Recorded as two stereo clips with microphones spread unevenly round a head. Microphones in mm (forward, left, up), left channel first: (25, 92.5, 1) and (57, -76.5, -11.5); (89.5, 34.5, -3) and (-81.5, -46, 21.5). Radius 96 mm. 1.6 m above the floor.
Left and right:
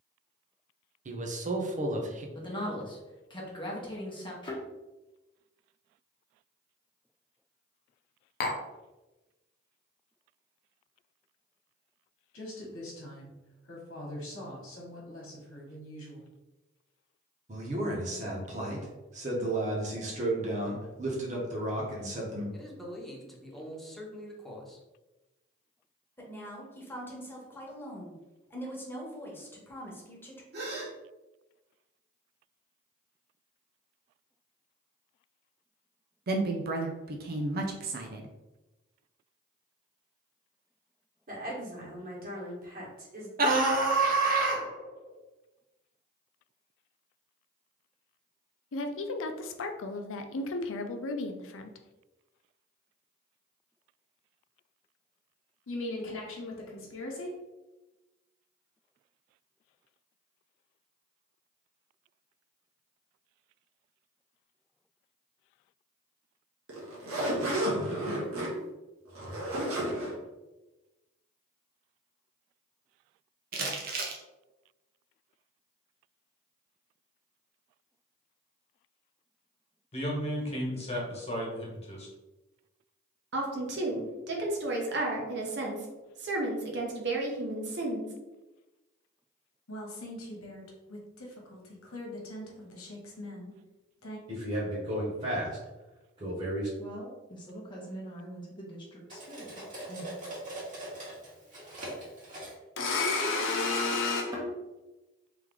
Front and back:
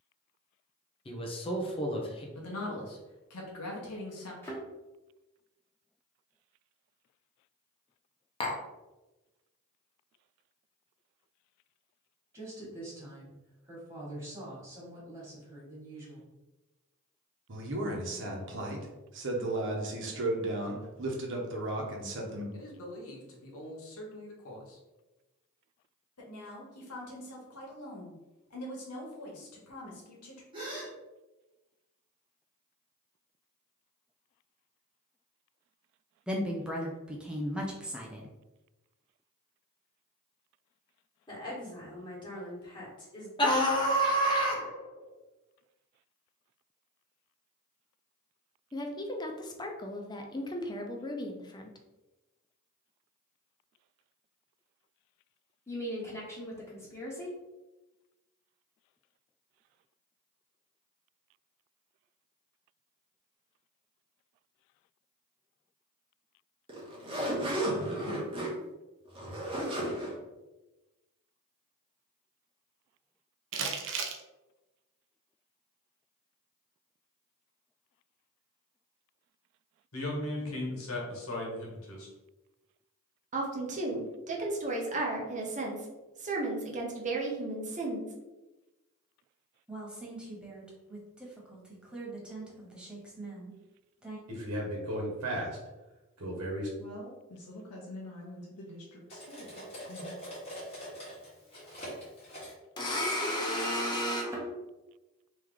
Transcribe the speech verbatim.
He was so full of hate. But the Nautilus kept gravitating south. Just at this time, her father saw somewhat less of her than usual. "Well, you are in a sad plight," said the lad as he strode down, lifted up the rock, and set them. It is believed to be almost certainly the cause. But now he found himself quite alone, and there was no voice to promise future. Tr- Then Big Brother became much excited. The exile, my darling pet, is. You have even got the sparkle of that incomparable ruby in the front. You mean in connection with the conspiracy? The young man came and sat beside the hypnotist. Often, too, Dickens' stories are, in a sense, sermons against very human sins. While Saint Hubert with difficulty cleared the tent of the Sheikh's men, thank- If you have been going fast, go very slow. Well, his little cousin and I went to the district school.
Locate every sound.
1.1 s a man speaking: 40° right, 0.8 m
2.4 s a man speaking: 35° left, 1.0 m
4.4 s a thud: 110° left, 1.2 m
8.4 s tapping: 90° left, 0.7 m
12.3 s a woman speaking: 135° left, 1.3 m
17.5 s a man speaking: 135° right, 1.0 m
22.5 s a man speaking: 10° left, 1.2 m
26.2 s a woman speaking: 25° left, 1.4 m
30.5 s a gasp: 100° right, 1.7 m
36.3 s a woman speaking: 75° right, 0.5 m
41.3 s a woman speaking: 45° right, 1.9 m
43.4 s a scream: 45° right, 1.4 m
48.7 s a woman speaking: 95° left, 0.6 m
55.7 s a woman speaking: 105° left, 0.8 m
66.7 s a zipper: 90° right, 1.2 m
73.5 s crumpling: 130° right, 0.6 m
79.9 s a man speaking: 45° left, 1.6 m
83.3 s a woman speaking: 110° right, 0.9 m
89.7 s a woman speaking: 120° left, 1.1 m
94.3 s a man speaking: 140° right, 1.1 m
96.8 s a woman speaking: 35° left, 0.9 m
99.1 s cutlery clinking: 35° right, 1.8 m
102.8 s a blender: 95° left, 0.8 m
104.3 s a thud: 130° right, 0.9 m